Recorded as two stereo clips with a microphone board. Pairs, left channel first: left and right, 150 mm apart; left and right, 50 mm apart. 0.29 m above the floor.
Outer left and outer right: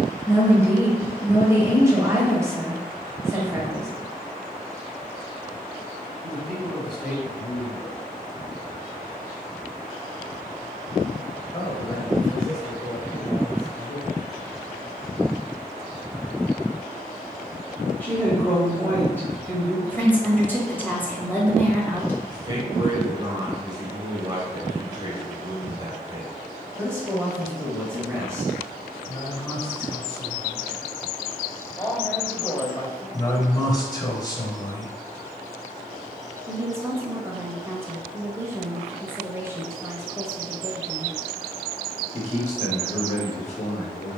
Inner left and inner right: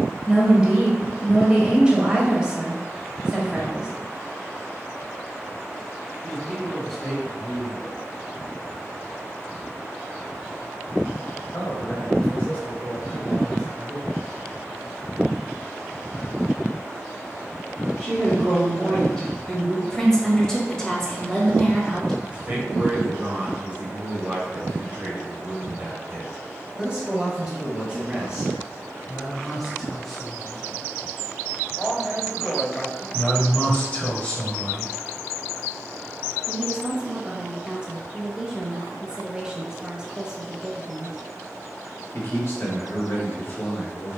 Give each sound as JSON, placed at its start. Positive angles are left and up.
{"t": 0.3, "sound": "a woman speaking", "side_deg": -15, "distance_m": 1.3}
{"t": 6.2, "sound": "a man speaking", "side_deg": 5, "distance_m": 0.9}
{"t": 11.5, "sound": "a man speaking", "side_deg": 30, "distance_m": 0.9}
{"t": 18.0, "sound": "a woman speaking", "side_deg": 10, "distance_m": 1.6}
{"t": 19.8, "sound": "a woman speaking", "side_deg": 10, "distance_m": 1.3}
{"t": 22.3, "sound": "a man speaking", "side_deg": -25, "distance_m": 1.5}
{"t": 26.8, "sound": "a man speaking", "side_deg": -20, "distance_m": 1.7}
{"t": 29.1, "sound": "a man speaking", "side_deg": 5, "distance_m": 1.1}
{"t": 31.8, "sound": "a man speaking", "side_deg": 15, "distance_m": 0.9}
{"t": 33.1, "sound": "a man speaking", "side_deg": 25, "distance_m": 1.0}
{"t": 36.5, "sound": "a woman speaking", "side_deg": -15, "distance_m": 0.9}
{"t": 42.1, "sound": "a man speaking", "side_deg": 45, "distance_m": 1.4}